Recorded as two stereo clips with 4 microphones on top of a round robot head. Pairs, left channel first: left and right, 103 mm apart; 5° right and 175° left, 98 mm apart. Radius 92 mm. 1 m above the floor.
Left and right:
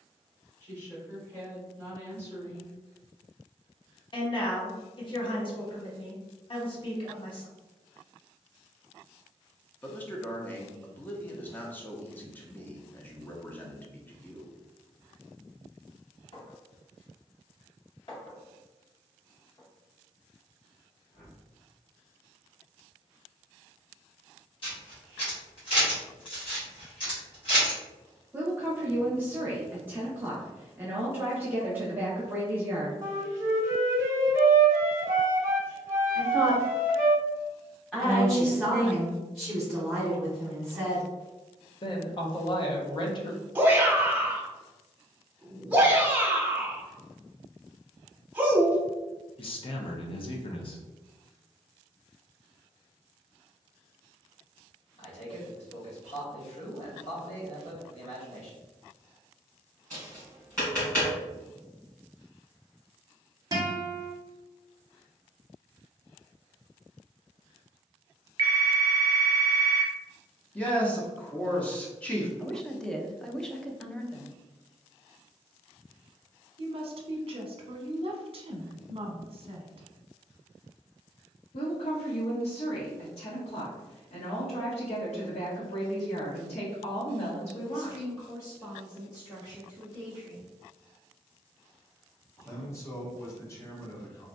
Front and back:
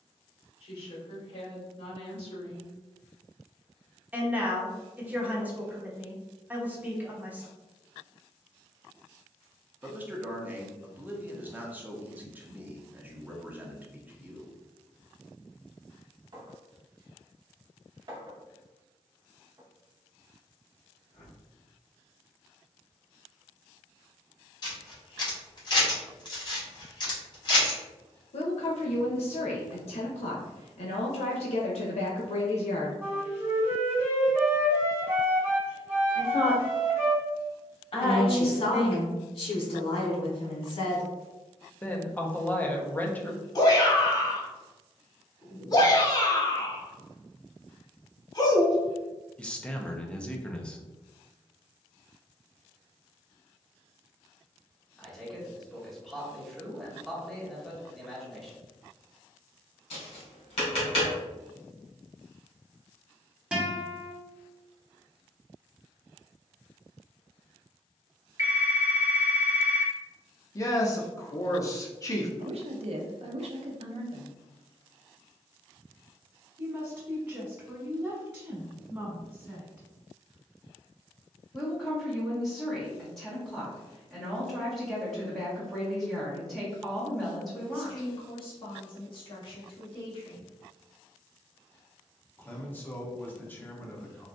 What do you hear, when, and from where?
0.6 s a woman speaking: 15° left, 1.8 m
4.1 s a woman speaking: 105° left, 1.2 m
9.8 s a man speaking: 135° left, 0.8 m
16.3 s a clink: 130° left, 1.0 m
21.1 s a whoosh: 30° left, 0.9 m
24.6 s a camera shutter: 40° left, 1.5 m
28.3 s a woman speaking: 15° right, 0.7 m
33.0 s a flute: 125° right, 0.6 m
36.1 s a woman speaking: 10° left, 1.7 m
38.0 s a woman speaking: straight ahead, 1.7 m
41.8 s a woman speaking: 65° left, 0.7 m
43.5 s a shout: 25° right, 1.0 m
49.4 s a man speaking: 75° left, 0.7 m
55.0 s a man speaking: 85° left, 1.6 m
59.9 s tapping: 10° left, 1.9 m
63.5 s a guitar: 115° right, 1.0 m
68.4 s a phone ringing: 125° right, 0.9 m
70.5 s a man speaking: 25° left, 0.6 m
72.4 s a woman speaking: 175° left, 0.6 m
76.6 s a woman speaking: 120° right, 0.9 m
81.5 s a woman speaking: 80° left, 1.2 m
87.7 s a woman speaking: 30° left, 1.6 m
92.4 s a man speaking: 55° left, 0.9 m